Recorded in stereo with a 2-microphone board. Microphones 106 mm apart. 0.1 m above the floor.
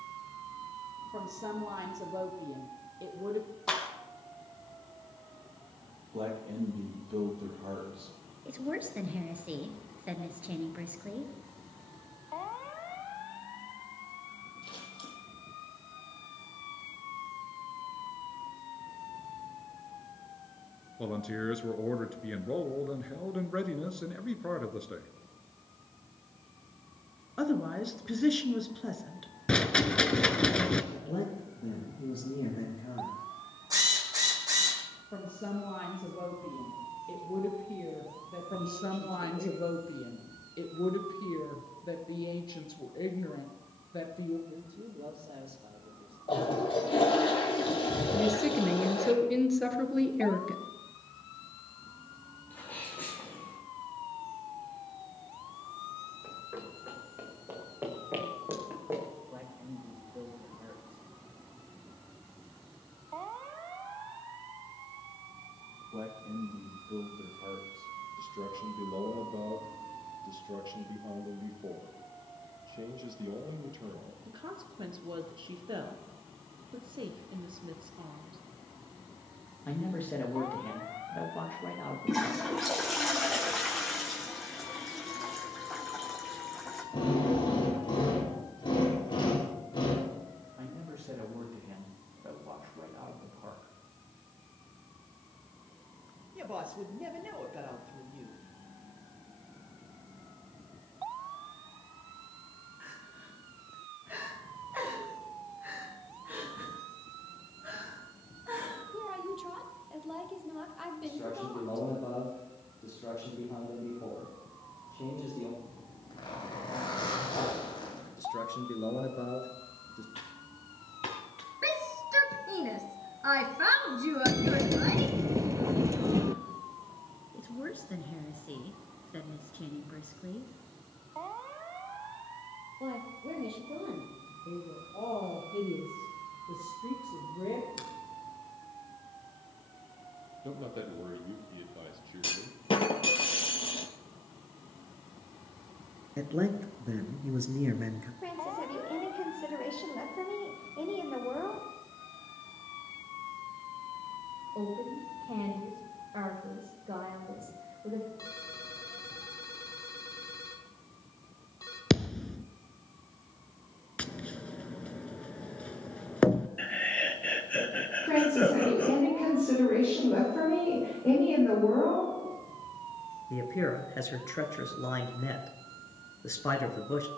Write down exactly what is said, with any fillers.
from some lines of opium. It would have... Black envy filled their hearts. It's worse than heresy, said Miss Channing briskly. Volunteers were ordered to be enrolled and held in readiness in every part of the state. Otherwise, the position was pleasant. What, then, who was near mankind? From some lines of opium, it would appear that from some lines of opium, it would appear that the ancients were ignorant that the... You're too well satisfied with yourself. It is sickening and so insufferably arrogant. Black envy filled their hearts. Destruction below and above, destruction behind and before. Change is the only eternal. The consequence was that she fell, but safe in the smith's arms. I never said a word to him, but I walked right out of the I never said a word to him, but I walked right out of the park. Your boss would never know it got out through you. Where are you, Trot? As like as not, I've been Destruction forgot. Below and above, destruction behind and before. Change is the only... Destruction below and above, Mister Penis, I found you a good life. It's worse than heresy, said Miss Channing briskly. Why, where has she gone? They were all hideous, with streaks of red. Don't let that worry you, he advised cheerfully. At length, then, he was near mankind. Francis, have you any consideration left for me? Any in the world? Open, candid, artless, guileless, with a... Francis, have you any consideration left for me? Any in the world? The Epeira has her treacherous lined net. The spider of the bush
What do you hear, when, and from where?
1.1 s a woman speaking: 35° right (ahead or behind), 2.5 m
3.7 s a clap: 10° left (ahead or behind), 3.5 m
6.1 s a man speaking: 70° right (ahead or behind), 4 m
8.4 s a woman speaking: 15° right (ahead or behind), 1.9 m
14.6 s scissors: 60° left (ahead or behind), 4.5 m
21.0 s a man speaking: 5° left (ahead or behind), 1.2 m
27.4 s a woman speaking: centre (ahead or behind), 1.6 m
29.5 s a rattle: 10° left (ahead or behind), 1.0 m
30.9 s a man speaking: 65° left (ahead or behind), 4 m
33.7 s a drill: 35° right (ahead or behind), 3.5 m
35.1 s a woman speaking: 15° left (ahead or behind), 3 m
38.5 s a woman speaking: 45° left (ahead or behind), 2 m
44.5 s a man speaking: 65° right (ahead or behind), 4.5 m
46.3 s a toilet flushing: 55° left (ahead or behind), 2.5 m
48.1 s a woman speaking: centre (ahead or behind), 2 m
52.5 s a sneeze: 15° left (ahead or behind), 8 m
56.2 s running footsteps: 20° right (ahead or behind), 4 m
59.3 s a man speaking: 20° right (ahead or behind), 6.5 m
65.9 s a man speaking: 35° right (ahead or behind), 4 m
68.2 s a man speaking: 45° right (ahead or behind), 2.5 m
74.2 s a woman speaking: 50° right (ahead or behind), 2 m
79.7 s a man speaking: 15° left (ahead or behind), 4 m
82.1 s a toilet flushing: centre (ahead or behind), 2.5 m
86.9 s a drill: 50° left (ahead or behind), 6.5 m
90.6 s a man speaking: 30° right (ahead or behind), 6 m
96.3 s a woman speaking: 15° right (ahead or behind), 3 m
102.8 s crying: 20° right (ahead or behind), 6.5 m
108.9 s a woman speaking: centre (ahead or behind), 2.5 m
111.0 s a man speaking: 25° left (ahead or behind), 5.5 m
115.6 s a zipper: 50° left (ahead or behind), 6 m
118.2 s a man speaking: 30° left (ahead or behind), 2.0 m
120.2 s typing on a keyboard: 80° left, 3.5 m
121.6 s a shout: 30° right (ahead or behind), 1.3 m
124.2 s a bell: 30° right (ahead or behind), 0.6 m
127.3 s a woman speaking: 15° left (ahead or behind), 1.2 m
132.8 s a woman speaking: 60° right (ahead or behind), 4 m
134.4 s a woman speaking: 55° left (ahead or behind), 3 m
137.8 s a finger snap: 50° left (ahead or behind), 2 m
140.4 s a man speaking: 50° right (ahead or behind), 2 m
142.2 s a clunk: 55° left (ahead or behind), 1.1 m
146.2 s a man speaking: 25° right (ahead or behind), 1.3 m
148.2 s a woman speaking: 15° left (ahead or behind), 3.5 m
154.6 s a woman speaking: 60° right (ahead or behind), 5 m
158.2 s a ringtone: 35° left (ahead or behind), 2 m
161.9 s a thud: 5° left (ahead or behind), 0.7 m
164.0 s tapping: 10° left (ahead or behind), 0.6 m
166.6 s laughter: 15° left (ahead or behind), 1.9 m
168.0 s a woman speaking: 20° left (ahead or behind), 9 m
173.3 s a man speaking: 30° left (ahead or behind), 1.8 m